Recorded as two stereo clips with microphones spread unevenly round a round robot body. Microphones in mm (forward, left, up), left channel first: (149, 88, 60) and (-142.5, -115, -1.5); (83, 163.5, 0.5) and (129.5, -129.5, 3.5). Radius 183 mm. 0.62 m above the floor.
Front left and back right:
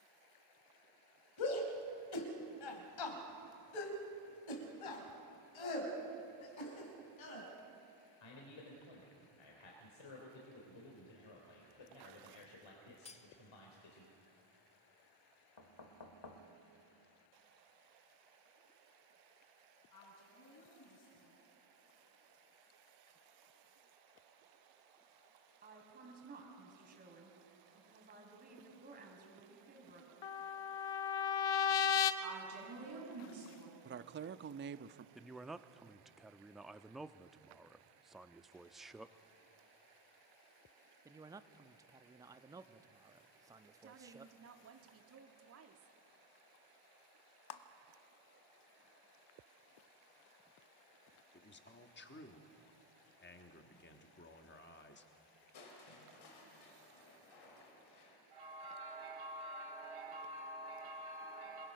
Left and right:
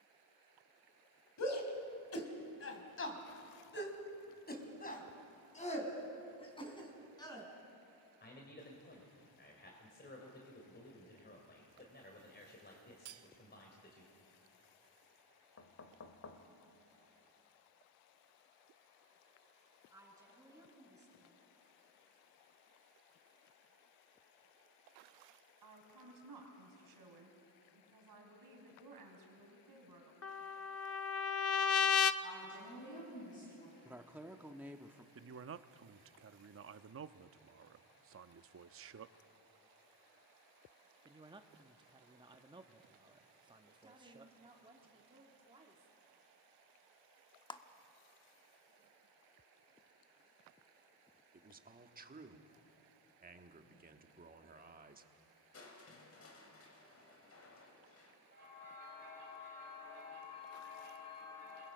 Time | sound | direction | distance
1.4 | a shout | 70° left | 4 m
8.2 | a man speaking | 45° left | 3 m
13.1 | cutlery clinking | 40° right | 0.9 m
15.6 | knocking | 65° left | 1.9 m
19.9 | a woman speaking | straight ahead | 8 m
25.6 | a woman speaking | 80° right | 4 m
30.2 | a trumpet | 55° left | 0.8 m
32.2 | a woman speaking | 170° left | 7 m
33.9 | a woman speaking | 165° right | 0.7 m
35.1 | a man speaking | 65° right | 0.7 m
41.0 | a man speaking | 125° right | 0.7 m
43.8 | a woman speaking | 150° right | 1.5 m
47.5 | a clap | 25° left | 1.1 m
51.3 | a man speaking | 25° right | 1.4 m
55.5 | crushing | 60° left | 3.5 m
58.3 | a bell | 145° right | 4 m